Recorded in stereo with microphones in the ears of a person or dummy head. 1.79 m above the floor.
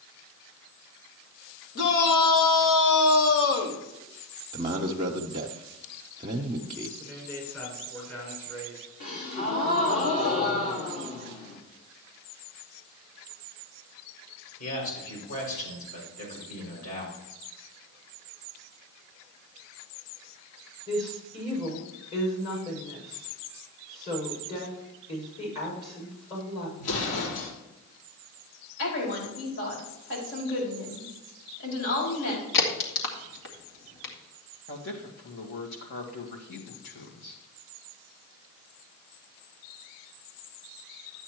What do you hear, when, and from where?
1.8 s a shout: 85° left, 3 m
4.5 s a man speaking: 35° right (ahead or behind), 0.8 m
7.0 s a man speaking: 15° left (ahead or behind), 5.5 m
9.0 s a gasp: 35° left (ahead or behind), 1.8 m
14.6 s a man speaking: 55° left (ahead or behind), 6 m
20.9 s a woman speaking: 35° left (ahead or behind), 6 m
26.8 s an explosion: 80° left, 4.5 m
28.8 s a woman speaking: 70° left (ahead or behind), 5.5 m
32.5 s a crack: 70° left (ahead or behind), 2 m
34.7 s a man speaking: 65° left (ahead or behind), 1.9 m